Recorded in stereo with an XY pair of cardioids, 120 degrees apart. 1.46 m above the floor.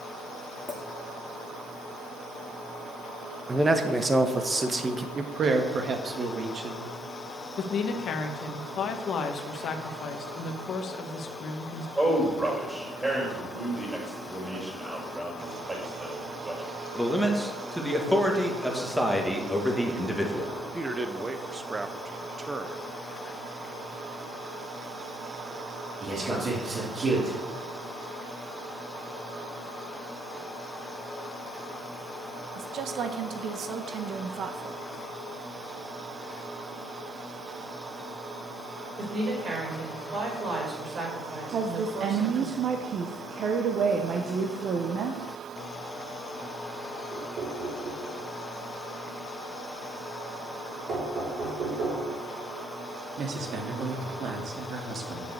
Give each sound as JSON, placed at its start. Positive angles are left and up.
{"t": 0.7, "sound": "a clink", "azimuth_deg": 0, "distance_m": 2.0}
{"t": 3.5, "sound": "a man speaking", "azimuth_deg": -15, "distance_m": 1.2}
{"t": 5.2, "sound": "a man speaking", "azimuth_deg": -40, "distance_m": 1.5}
{"t": 7.6, "sound": "a woman speaking", "azimuth_deg": 55, "distance_m": 1.4}
{"t": 12.0, "sound": "a man speaking", "azimuth_deg": -15, "distance_m": 5.0}
{"t": 16.9, "sound": "a man speaking", "azimuth_deg": 0, "distance_m": 2.0}
{"t": 20.7, "sound": "a man speaking", "azimuth_deg": -20, "distance_m": 0.9}
{"t": 26.0, "sound": "a man speaking", "azimuth_deg": -40, "distance_m": 3.5}
{"t": 32.5, "sound": "a woman speaking", "azimuth_deg": -60, "distance_m": 1.3}
{"t": 39.0, "sound": "a woman speaking", "azimuth_deg": -45, "distance_m": 4.5}
{"t": 41.5, "sound": "a woman speaking", "azimuth_deg": -50, "distance_m": 1.1}
{"t": 47.1, "sound": "knocking", "azimuth_deg": -50, "distance_m": 4.5}
{"t": 53.2, "sound": "a woman speaking", "azimuth_deg": -50, "distance_m": 2.5}